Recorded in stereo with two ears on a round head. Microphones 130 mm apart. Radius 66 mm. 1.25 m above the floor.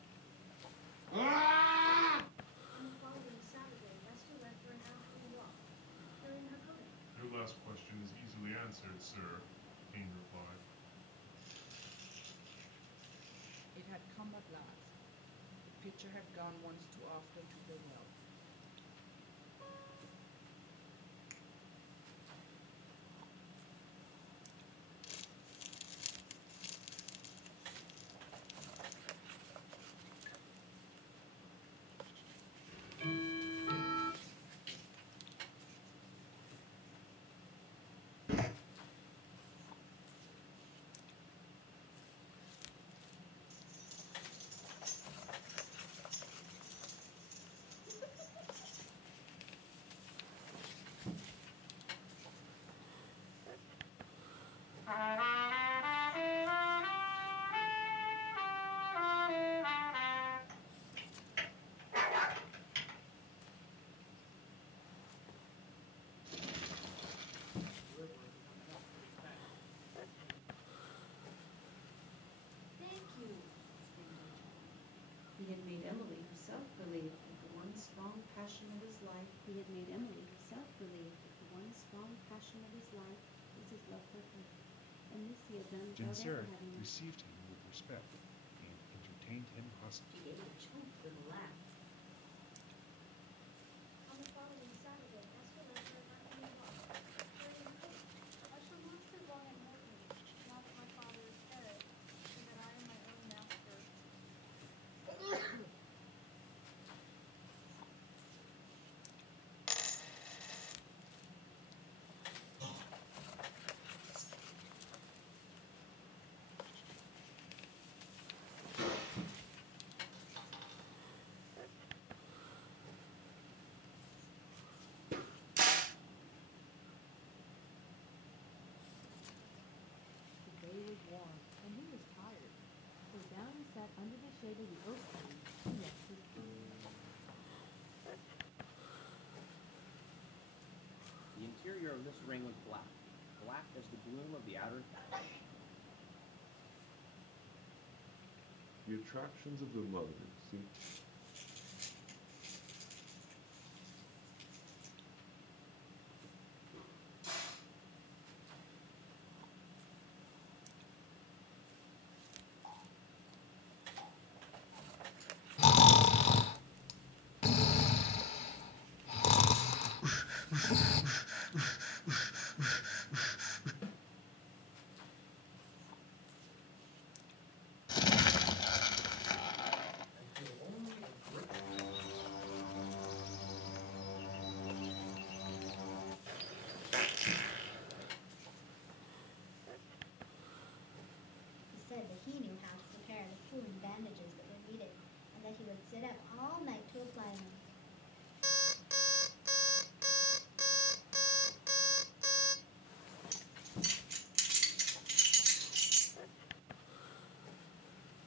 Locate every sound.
1.1 s a scream: 85° right, 7.5 m
2.7 s a woman speaking: 70° right (ahead or behind), 5.5 m
7.2 s a man speaking: 70° right (ahead or behind), 4 m
11.4 s chopping: 60° right (ahead or behind), 3.5 m
13.8 s a woman speaking: 70° right (ahead or behind), 1.0 m
19.6 s a guitar: 70° right (ahead or behind), 4.5 m
21.3 s a finger snap: 20° right (ahead or behind), 0.7 m
25.0 s crumpling: 45° left (ahead or behind), 0.7 m
30.2 s tapping: 40° left (ahead or behind), 1.4 m
32.7 s ticking: 45° right (ahead or behind), 4 m
34.2 s a splash: 70° right (ahead or behind), 7.5 m
38.3 s a door slam: 70° right (ahead or behind), 1.9 m
43.5 s keys jangling: 45° right (ahead or behind), 3 m
47.9 s a giggle: 30° left (ahead or behind), 0.9 m
54.9 s a trumpet: 5° right (ahead or behind), 4 m
60.5 s typing on a keyboard: 85° right, 6 m
61.9 s a dog barking: 55° right (ahead or behind), 2 m
66.2 s crumpling: 35° right (ahead or behind), 0.9 m
67.8 s a man speaking: centre (ahead or behind), 3 m
72.8 s a woman speaking: 55° right (ahead or behind), 3 m
75.4 s a woman speaking: 55° right (ahead or behind), 2.5 m
79.5 s a woman speaking: 10° left (ahead or behind), 1.6 m
86.0 s a man speaking: 35° left (ahead or behind), 0.6 m
90.1 s a woman speaking: 60° right (ahead or behind), 4.5 m
94.1 s a woman speaking: 80° right, 5 m
98.5 s a woman speaking: centre (ahead or behind), 3 m
105.1 s a sneeze: 35° right (ahead or behind), 1.4 m
109.7 s a dropped coin: 5° left (ahead or behind), 0.8 m
112.6 s a clunk: 80° right, 5 m
114.0 s cutlery clinking: 30° right (ahead or behind), 1.7 m
118.8 s a gunshot: 80° right, 8 m
120.1 s a dropped coin: 60° right (ahead or behind), 3 m
125.1 s a crack: 60° right (ahead or behind), 0.6 m
130.5 s a woman speaking: 25° left (ahead or behind), 0.7 m
136.3 s a piano: 85° right, 6.5 m
141.4 s a man speaking: 35° left (ahead or behind), 0.6 m
144.9 s a sneeze: 25° right (ahead or behind), 2.5 m
148.9 s a man speaking: 60° right (ahead or behind), 0.8 m
150.7 s crumpling: 70° right (ahead or behind), 6 m
156.7 s a crack: 35° right (ahead or behind), 3.5 m
162.6 s a running tap: 75° right (ahead or behind), 6 m
165.6 s snoring: 45° left (ahead or behind), 0.6 m
170.0 s breathing: 5° right (ahead or behind), 0.8 m
173.8 s a snare drum: 10° left (ahead or behind), 2.5 m
177.9 s crumpling: 30° left (ahead or behind), 0.7 m
180.2 s a man speaking: 80° right, 7 m
181.5 s a bird: 85° left, 0.5 m
186.3 s a bird: 60° right (ahead or behind), 2.0 m
191.7 s a woman speaking: 40° left (ahead or behind), 1.7 m
198.4 s an alarm clock: 15° right (ahead or behind), 0.7 m
203.3 s keys jangling: 75° right (ahead or behind), 2.5 m